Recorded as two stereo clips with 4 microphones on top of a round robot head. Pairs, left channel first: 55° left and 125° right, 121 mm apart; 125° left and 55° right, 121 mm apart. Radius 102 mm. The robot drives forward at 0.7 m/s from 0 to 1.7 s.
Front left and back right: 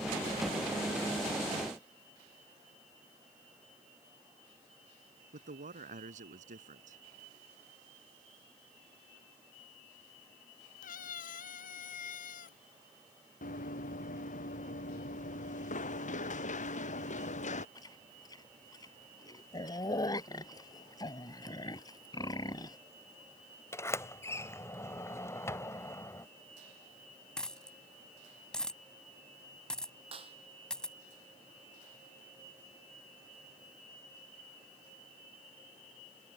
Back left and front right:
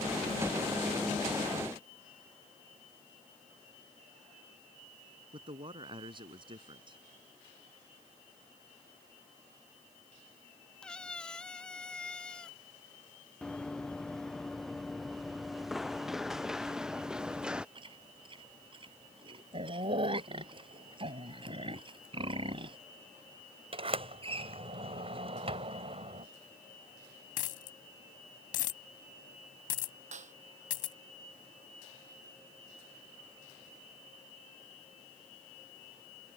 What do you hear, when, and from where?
5.3 s a man speaking: 105° right
10.8 s a cat meowing: 40° left
13.4 s running footsteps: 40° left; by 17.6 s 30° left
17.8 s chewing: 5° right
23.7 s a sliding door: 15° right
27.4 s a dropped coin: 140° left
30.1 s a clap: 80° right